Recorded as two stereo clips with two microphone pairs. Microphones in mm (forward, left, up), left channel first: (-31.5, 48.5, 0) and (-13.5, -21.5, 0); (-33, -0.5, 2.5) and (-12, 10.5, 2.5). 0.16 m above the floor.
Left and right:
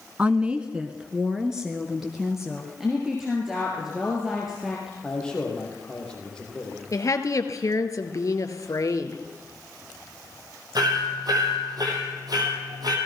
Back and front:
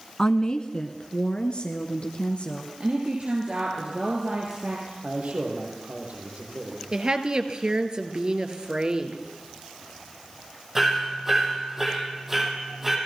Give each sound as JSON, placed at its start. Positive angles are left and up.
{"t": 0.2, "sound": "a woman speaking", "azimuth_deg": -135, "distance_m": 1.3}
{"t": 2.8, "sound": "a woman speaking", "azimuth_deg": 10, "distance_m": 3.5}
{"t": 5.0, "sound": "a man speaking", "azimuth_deg": 25, "distance_m": 6.0}
{"t": 6.9, "sound": "a woman speaking", "azimuth_deg": 70, "distance_m": 2.5}
{"t": 10.8, "sound": "hammering", "azimuth_deg": -50, "distance_m": 4.5}